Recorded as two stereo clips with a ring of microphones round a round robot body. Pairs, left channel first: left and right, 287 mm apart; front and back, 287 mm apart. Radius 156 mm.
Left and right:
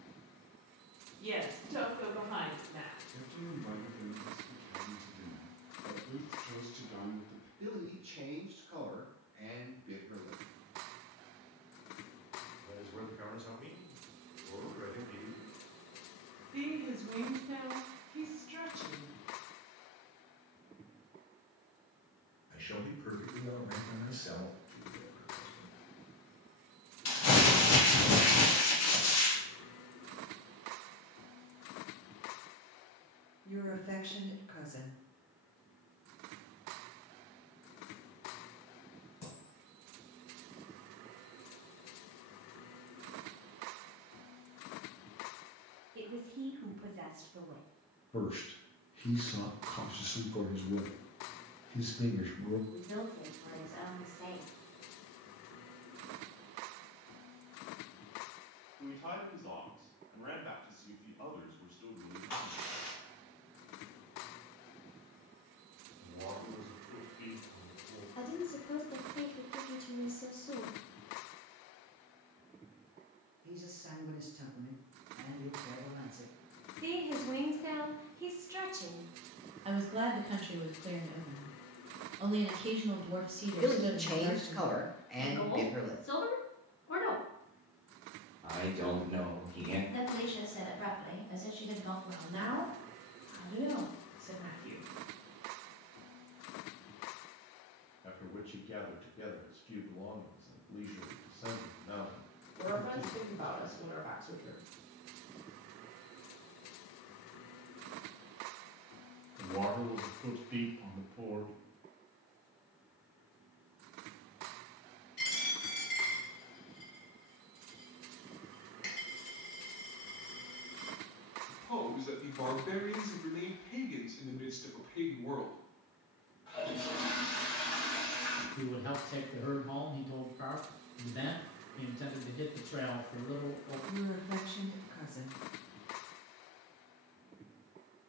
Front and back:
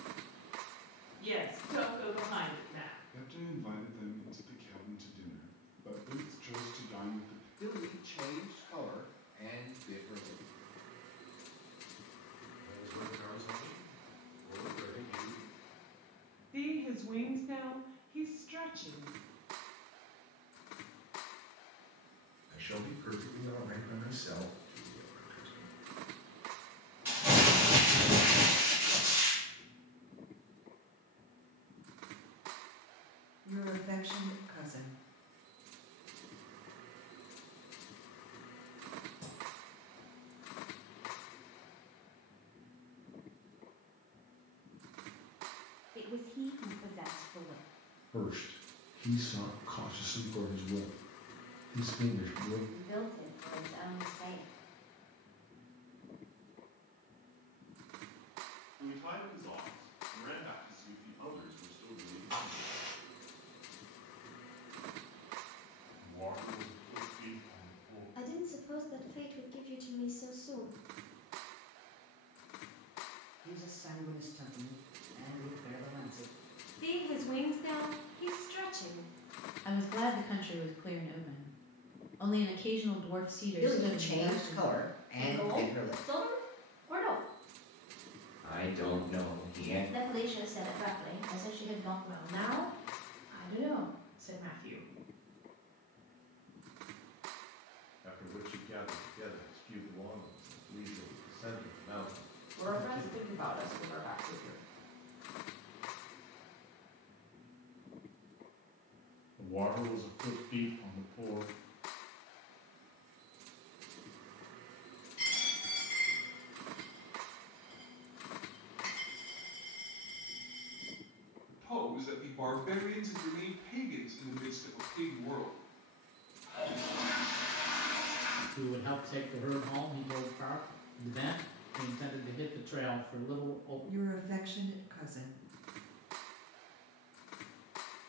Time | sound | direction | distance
1.2 | a woman speaking | 155° right | 1.2 m
3.1 | a man speaking | 85° right | 0.9 m
7.6 | a man speaking | 55° right | 1.2 m
12.6 | a man speaking | 5° right | 1.0 m
16.5 | a woman speaking | 105° right | 0.7 m
22.5 | a man speaking | 145° left | 1.3 m
27.1 | crumpling | 100° left | 0.6 m
33.5 | a woman speaking | 150° left | 0.9 m
39.2 | a dropped coin | 110° left | 1.7 m
46.0 | a woman speaking | 100° right | 0.6 m
48.1 | a man speaking | 50° left | 0.7 m
52.7 | a woman speaking | 50° left | 1.6 m
58.8 | a man speaking | 150° left | 1.5 m
62.3 | a crack | 105° left | 1.9 m
66.0 | a man speaking | 100° left | 1.7 m
68.2 | a woman speaking | 45° left | 0.5 m
73.4 | a man speaking | 105° right | 1.0 m
76.8 | a woman speaking | 15° right | 0.8 m
79.7 | a woman speaking | 70° right | 0.6 m
83.6 | a man speaking | straight ahead | 0.8 m
85.2 | a woman speaking | 105° left | 0.6 m
88.4 | a man speaking | 25° right | 0.9 m
89.9 | a woman speaking | 140° left | 1.5 m
92.0 | a woman speaking | 150° right | 1.1 m
98.0 | a man speaking | 95° left | 0.7 m
102.6 | a woman speaking | 160° right | 1.5 m
109.4 | a man speaking | 10° right | 0.8 m
115.2 | a dropped coin | 40° left | 1.6 m
121.5 | a man speaking | 105° left | 1.8 m
126.5 | a toilet flushing | 15° left | 0.9 m
128.6 | a man speaking | 75° left | 1.2 m
133.9 | a woman speaking | 160° left | 0.6 m